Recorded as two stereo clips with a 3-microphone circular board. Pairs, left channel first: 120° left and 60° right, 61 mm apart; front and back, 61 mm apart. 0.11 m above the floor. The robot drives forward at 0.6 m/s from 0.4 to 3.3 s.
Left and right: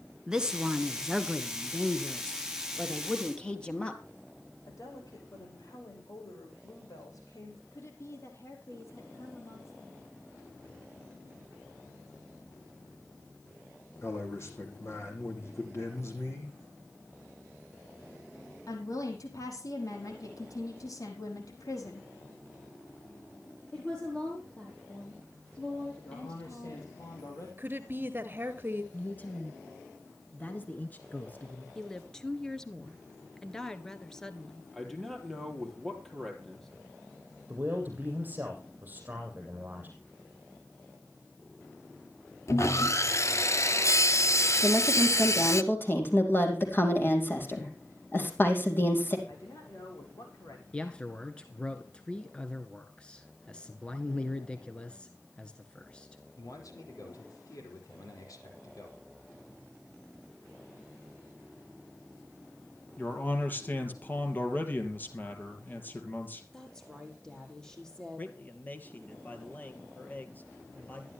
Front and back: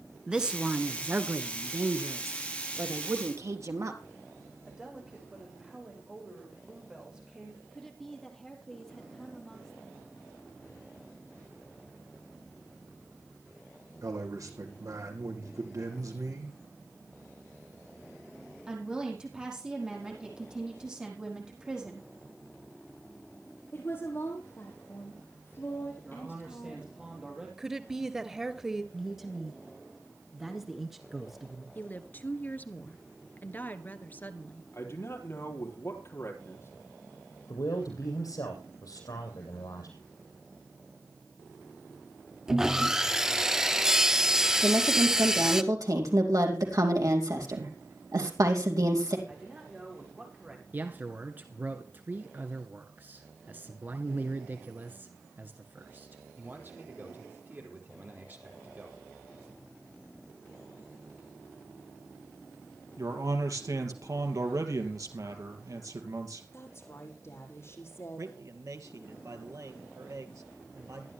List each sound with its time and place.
0.3 s a woman speaking: 120° right, 1.3 m; by 4.0 s 165° right, 2.5 m
4.7 s a woman speaking: 105° left, 7.5 m
7.7 s a woman speaking: 85° left, 4 m
14.0 s a man speaking: 160° left, 4.5 m
18.7 s a woman speaking: 105° left, 4.5 m
23.7 s a woman speaking: 50° left, 4.5 m
26.0 s a man speaking: 105° left, 3 m
27.6 s a woman speaking: 100° right, 1.6 m
28.9 s a man speaking: 100° left, 1.8 m
31.8 s a woman speaking: 45° left, 1.5 m
34.7 s a man speaking: 35° left, 3.5 m
37.5 s a man speaking: straight ahead, 7.5 m
42.5 s sawing: 100° left, 0.9 m
44.6 s a woman speaking: 170° left, 4.5 m
49.3 s a man speaking: 110° left, 6.5 m
50.7 s a man speaking: 175° left, 1.3 m
56.4 s a man speaking: 125° left, 4.5 m
63.0 s a man speaking: 175° left, 2.5 m
66.5 s a woman speaking: 45° left, 4.5 m
68.2 s a man speaking: 175° left, 2 m